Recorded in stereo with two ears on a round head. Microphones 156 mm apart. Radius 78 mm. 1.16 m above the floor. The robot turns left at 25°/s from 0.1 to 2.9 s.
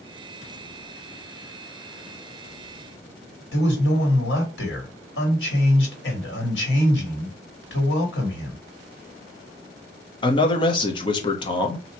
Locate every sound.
3.5 s a man speaking: 80° left, 2 m
10.2 s a man speaking: 30° left (ahead or behind), 0.8 m